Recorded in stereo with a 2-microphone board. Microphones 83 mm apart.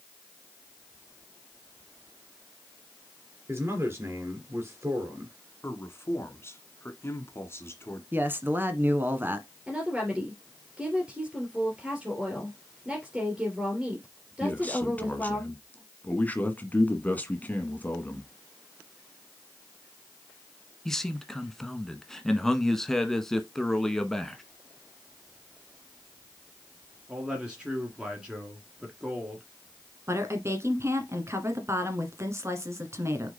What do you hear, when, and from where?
3.5 s a man speaking: 25° right (ahead or behind), 2.5 m
5.6 s a man speaking: 30° left (ahead or behind), 1.7 m
8.1 s a man speaking: 25° right (ahead or behind), 1.1 m
9.7 s a woman speaking: 10° right (ahead or behind), 2.5 m
14.4 s a man speaking: 20° left (ahead or behind), 1.3 m
20.9 s a man speaking: 5° left (ahead or behind), 1.2 m
27.1 s a man speaking: 10° right (ahead or behind), 2.0 m
30.1 s a woman speaking: 35° right (ahead or behind), 1.6 m